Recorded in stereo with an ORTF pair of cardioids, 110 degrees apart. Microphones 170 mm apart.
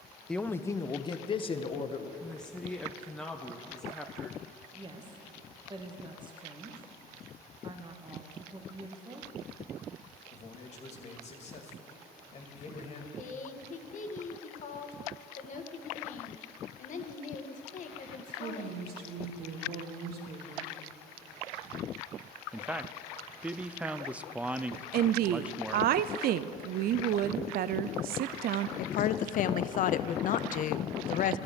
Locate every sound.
0.3 s a man speaking: 5° left, 0.7 m; by 2.1 s 40° left, 1.6 m
2.2 s a woman speaking: 5° left, 1.0 m
4.7 s a woman speaking: 25° right, 1.8 m
10.3 s a man speaking: 40° left, 2.5 m
13.2 s a woman speaking: 50° left, 1.8 m
18.3 s a woman speaking: 65° right, 2.5 m
22.5 s a man speaking: 5° right, 0.6 m
24.9 s a woman speaking: 65° right, 0.5 m
28.8 s a woman speaking: 50° left, 0.7 m